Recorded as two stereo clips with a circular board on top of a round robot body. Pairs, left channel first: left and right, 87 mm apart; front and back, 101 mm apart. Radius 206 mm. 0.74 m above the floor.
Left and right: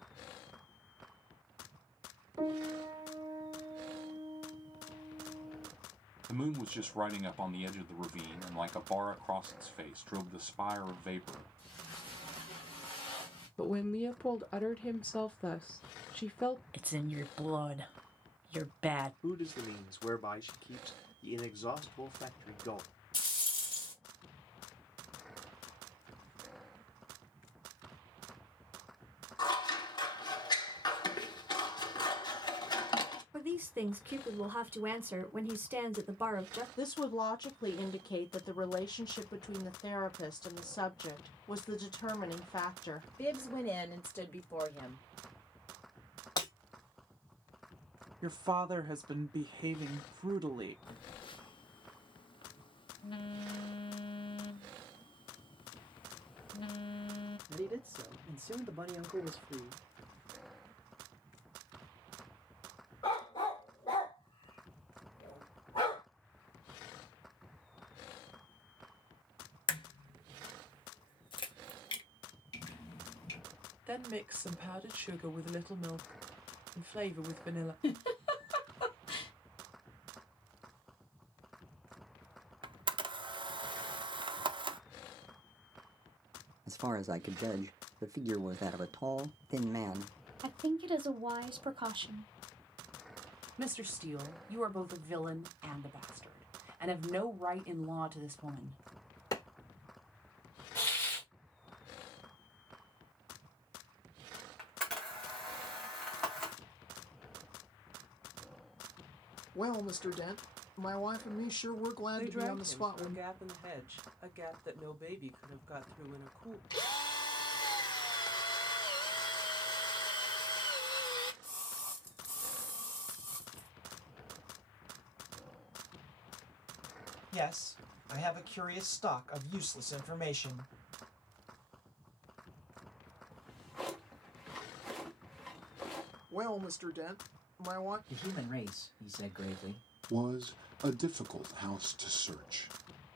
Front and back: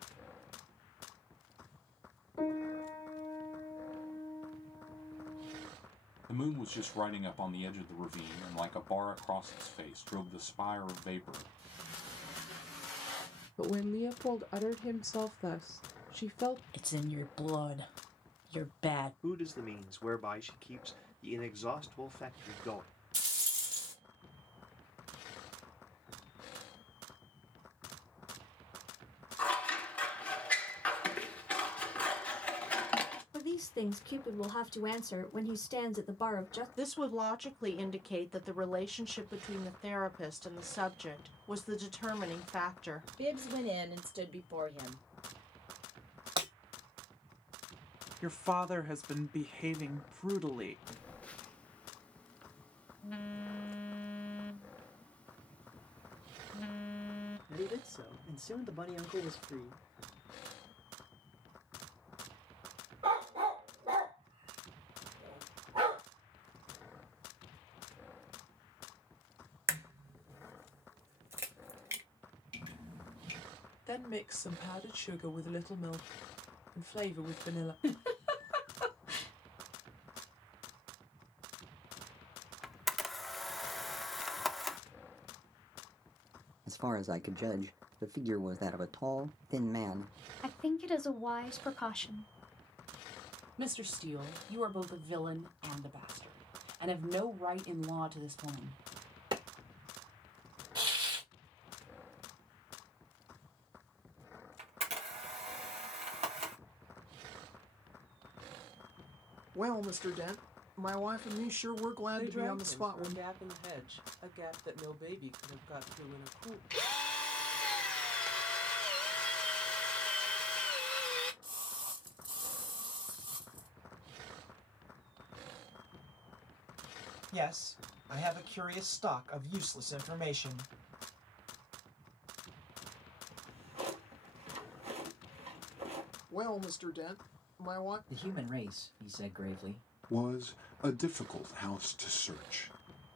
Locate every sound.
2.4 s a piano: 45° right, 0.8 m
6.3 s a man speaking: 20° right, 0.8 m
11.6 s footsteps: 155° left, 1.1 m; by 13.5 s 50° left, 1.0 m
13.6 s a woman speaking: 30° left, 0.8 m
16.7 s a woman speaking: 20° right, 0.9 m
19.2 s a man speaking: 80° left, 1.0 m
23.1 s a rattle: 130° left, 1.2 m
29.4 s scissors: 75° left, 0.9 m
33.3 s a woman speaking: 30° right, 1.2 m
36.8 s a woman speaking: 90° left, 0.9 m
43.2 s a woman speaking: 155° left, 1.2 m
46.4 s breaking glass: 135° left, 1.4 m
48.2 s a woman speaking: 100° right, 0.6 m
50.9 s a phone buzzing: 75° left, 0.5 m
57.5 s a man speaking: 75° right, 1.0 m
63.0 s a dog barking: 135° left, 1.2 m
69.7 s a crack: 115° left, 0.8 m
72.5 s dripping: 140° left, 1.6 m
73.9 s a woman speaking: 35° right, 1.1 m
77.8 s a giggle: 70° left, 0.5 m
82.6 s a camera shutter: 90° right, 0.6 m
86.7 s a man speaking: 130° right, 0.6 m
90.4 s a woman speaking: 80° right, 0.8 m
93.6 s a woman speaking: 155° right, 1.3 m
99.3 s a clap: 135° left, 1.3 m
100.8 s a hiss: 145° left, 1.4 m
104.6 s a camera shutter: 175° left, 0.5 m
109.5 s a woman speaking: 115° left, 1.0 m
112.2 s a woman speaking: 145° right, 1.2 m
116.7 s a drill: 75° left, 1.2 m
121.4 s a splash: 150° left, 1.4 m
127.3 s a man speaking: 135° left, 1.7 m
133.3 s a drawer: straight behind, 0.7 m
136.3 s a woman speaking: 30° right, 0.8 m
138.1 s a man speaking: 135° left, 1.6 m
140.1 s a man speaking: 65° right, 0.6 m